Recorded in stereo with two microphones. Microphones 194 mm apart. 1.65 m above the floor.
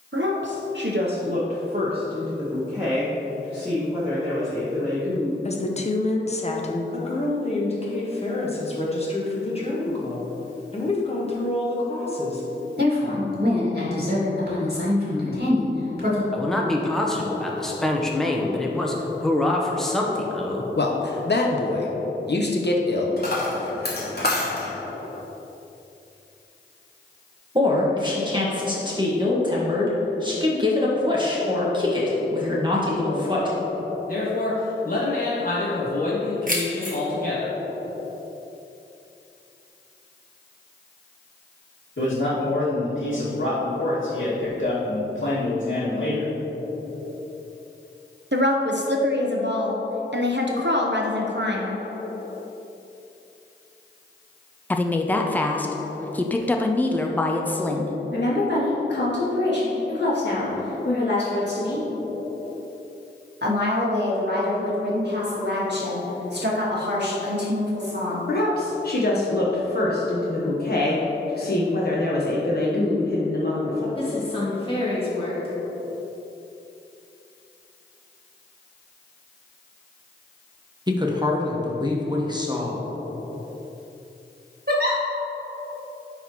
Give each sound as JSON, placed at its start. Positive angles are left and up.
{"t": 0.1, "sound": "a woman speaking", "side_deg": -75, "distance_m": 0.9}
{"t": 5.5, "sound": "a woman speaking", "side_deg": 35, "distance_m": 0.6}
{"t": 6.9, "sound": "a woman speaking", "side_deg": 30, "distance_m": 1.3}
{"t": 12.8, "sound": "a woman speaking", "side_deg": -55, "distance_m": 2.0}
{"t": 16.3, "sound": "a man speaking", "side_deg": 5, "distance_m": 0.8}
{"t": 20.8, "sound": "a man speaking", "side_deg": 60, "distance_m": 0.9}
{"t": 23.2, "sound": "a dropped coin", "side_deg": 55, "distance_m": 1.7}
{"t": 27.6, "sound": "a woman speaking", "side_deg": -25, "distance_m": 1.5}
{"t": 34.1, "sound": "a man speaking", "side_deg": 45, "distance_m": 1.3}
{"t": 36.5, "sound": "keys jangling", "side_deg": -45, "distance_m": 1.2}
{"t": 42.0, "sound": "a man speaking", "side_deg": 80, "distance_m": 2.0}
{"t": 48.3, "sound": "a woman speaking", "side_deg": -65, "distance_m": 0.8}
{"t": 54.7, "sound": "a woman speaking", "side_deg": 10, "distance_m": 0.5}
{"t": 58.1, "sound": "a woman speaking", "side_deg": 60, "distance_m": 1.7}
{"t": 63.4, "sound": "a woman speaking", "side_deg": -60, "distance_m": 1.7}
{"t": 68.3, "sound": "a woman speaking", "side_deg": 55, "distance_m": 1.1}
{"t": 74.0, "sound": "a woman speaking", "side_deg": 30, "distance_m": 2.0}
{"t": 80.9, "sound": "a woman speaking", "side_deg": -20, "distance_m": 1.0}
{"t": 84.7, "sound": "a giggle", "side_deg": -55, "distance_m": 1.6}